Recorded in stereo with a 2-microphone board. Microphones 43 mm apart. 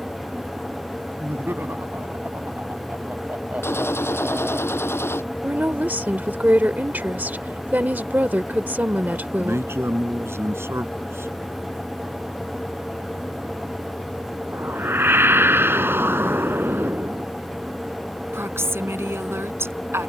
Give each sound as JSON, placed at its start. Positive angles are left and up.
{"t": 1.2, "sound": "laughter", "side_deg": -65}
{"t": 3.6, "sound": "a gunshot", "side_deg": 75}
{"t": 5.4, "sound": "a woman speaking", "side_deg": -45}
{"t": 9.4, "sound": "a man speaking", "side_deg": -80}
{"t": 14.5, "sound": "a whoosh", "side_deg": -60}
{"t": 18.3, "sound": "a woman speaking", "side_deg": -75}